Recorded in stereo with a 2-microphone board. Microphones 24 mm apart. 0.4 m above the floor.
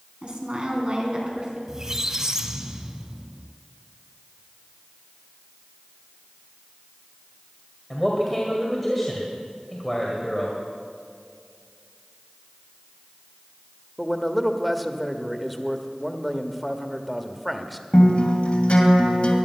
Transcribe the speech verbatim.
A smile lighted up her face. "And what became of the magician?" inquired the girl. But when a little glass of vinegar is worth one million five hundred thousand francs,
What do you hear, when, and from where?
0.2 s a woman speaking: 45° right (ahead or behind), 4 m
1.7 s a squeak: 30° right (ahead or behind), 1.4 m
7.9 s a man speaking: 5° left (ahead or behind), 2.0 m
14.0 s a man speaking: centre (ahead or behind), 1.0 m
17.9 s a guitar: 55° left (ahead or behind), 2.5 m